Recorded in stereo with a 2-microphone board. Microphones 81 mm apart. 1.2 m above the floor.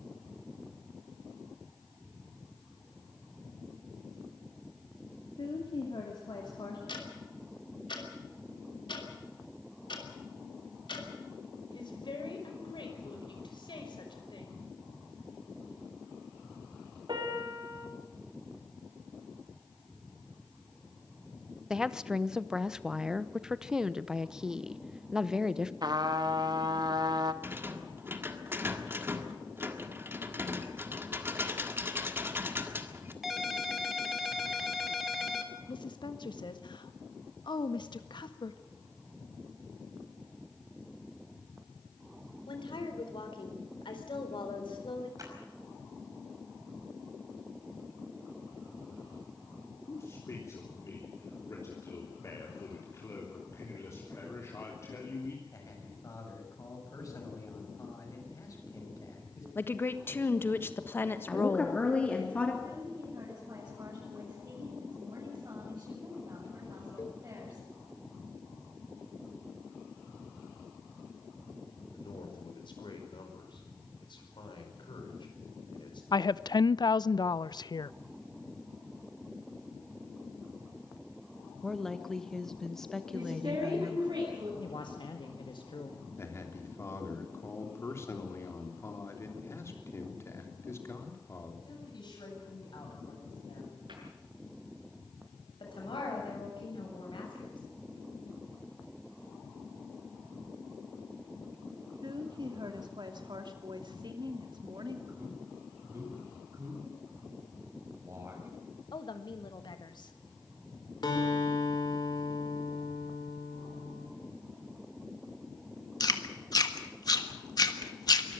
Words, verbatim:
Soon he heard his wife's harsh voice. It is very ungrateful of you to say such a thing. They had strings of brass wire, which were tuned by a key, not very different. Missus Spencer says, "Oh, Mister Cuthbert." When tired with walking, I still wallowed slowly. Who speaks of me, wretched little barefooted clerk of penniless parish, I tell you he... And Father called personally on Pod and asked him to act his... Like a great tune to which the planets roll. I woke up early and thought of... Soon he heard his wife's harsh voice singing his morning song as she went about her household affairs. The North, with its great numbers, its fine courage, and its... I have ten thousand dollars here. More likely he has been speculating on your... He was standing, it is true. The happy father called personally on Pod and asked him to act as godfather. Soon it is shortly out for this family. But tomorrow there will be no more masters. Soon he heard his wife's harsh voice singing his morning coo. Coo, coo. Why? Oh, the mean little beggars.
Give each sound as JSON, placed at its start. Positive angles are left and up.
{"t": 5.4, "sound": "a woman speaking", "side_deg": 70, "distance_m": 3.0}
{"t": 6.9, "sound": "ticking", "side_deg": 75, "distance_m": 3.0}
{"t": 11.7, "sound": "a woman speaking", "side_deg": 70, "distance_m": 5.0}
{"t": 17.1, "sound": "a piano", "side_deg": -70, "distance_m": 3.5}
{"t": 21.7, "sound": "a woman speaking", "side_deg": -10, "distance_m": 0.8}
{"t": 25.8, "sound": "a trumpet", "side_deg": -55, "distance_m": 1.1}
{"t": 27.4, "sound": "a rattle", "side_deg": -30, "distance_m": 1.7}
{"t": 33.2, "sound": "a ringtone", "side_deg": 0, "distance_m": 2.0}
{"t": 35.7, "sound": "a woman speaking", "side_deg": 70, "distance_m": 1.7}
{"t": 42.5, "sound": "a woman speaking", "side_deg": 80, "distance_m": 4.0}
{"t": 45.2, "sound": "a clap", "side_deg": -45, "distance_m": 5.0}
{"t": 49.9, "sound": "a man speaking", "side_deg": 40, "distance_m": 3.0}
{"t": 55.5, "sound": "a man speaking", "side_deg": 40, "distance_m": 6.5}
{"t": 59.5, "sound": "a woman speaking", "side_deg": 25, "distance_m": 1.4}
{"t": 61.3, "sound": "a woman speaking", "side_deg": 15, "distance_m": 2.5}
{"t": 62.6, "sound": "a woman speaking", "side_deg": -45, "distance_m": 8.5}
{"t": 67.0, "sound": "a cowbell", "side_deg": 40, "distance_m": 2.5}
{"t": 71.9, "sound": "a man speaking", "side_deg": 75, "distance_m": 5.5}
{"t": 76.1, "sound": "a woman speaking", "side_deg": 60, "distance_m": 0.5}
{"t": 81.6, "sound": "a woman speaking", "side_deg": 5, "distance_m": 1.2}
{"t": 83.1, "sound": "a woman speaking", "side_deg": -65, "distance_m": 7.5}
{"t": 84.6, "sound": "a man speaking", "side_deg": 75, "distance_m": 1.9}
{"t": 86.2, "sound": "a man speaking", "side_deg": 35, "distance_m": 3.5}
{"t": 91.7, "sound": "a woman speaking", "side_deg": 65, "distance_m": 9.5}
{"t": 93.9, "sound": "a cupboard door", "side_deg": -75, "distance_m": 7.5}
{"t": 95.6, "sound": "a woman speaking", "side_deg": 85, "distance_m": 7.0}
{"t": 102.0, "sound": "a woman speaking", "side_deg": -65, "distance_m": 2.5}
{"t": 105.1, "sound": "a man speaking", "side_deg": -35, "distance_m": 7.5}
{"t": 108.9, "sound": "a woman speaking", "side_deg": 65, "distance_m": 2.0}
{"t": 111.0, "sound": "a guitar", "side_deg": 65, "distance_m": 5.0}
{"t": 116.0, "sound": "chewing", "side_deg": 50, "distance_m": 1.5}